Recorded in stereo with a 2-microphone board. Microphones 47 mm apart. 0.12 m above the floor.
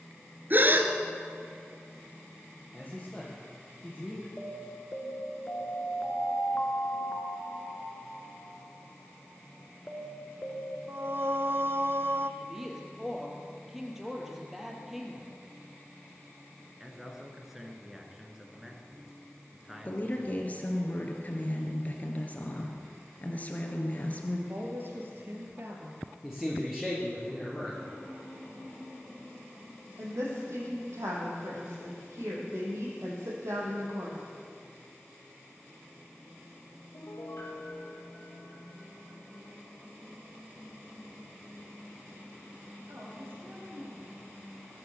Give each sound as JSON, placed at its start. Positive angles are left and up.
{"t": 0.5, "sound": "a gasp", "side_deg": -45, "distance_m": 1.3}
{"t": 2.7, "sound": "a man speaking", "side_deg": 5, "distance_m": 3.5}
{"t": 4.4, "sound": "an alarm", "side_deg": 25, "distance_m": 1.2}
{"t": 10.9, "sound": "singing", "side_deg": -55, "distance_m": 0.9}
{"t": 12.4, "sound": "a woman speaking", "side_deg": -5, "distance_m": 3.0}
{"t": 16.8, "sound": "a man speaking", "side_deg": -10, "distance_m": 2.0}
{"t": 19.9, "sound": "a woman speaking", "side_deg": 30, "distance_m": 2.0}
{"t": 24.5, "sound": "a woman speaking", "side_deg": -50, "distance_m": 2.0}
{"t": 26.2, "sound": "a man speaking", "side_deg": -5, "distance_m": 2.5}
{"t": 30.0, "sound": "a woman speaking", "side_deg": -70, "distance_m": 4.5}
{"t": 36.9, "sound": "a piano", "side_deg": 60, "distance_m": 2.5}
{"t": 42.9, "sound": "a woman speaking", "side_deg": -65, "distance_m": 7.5}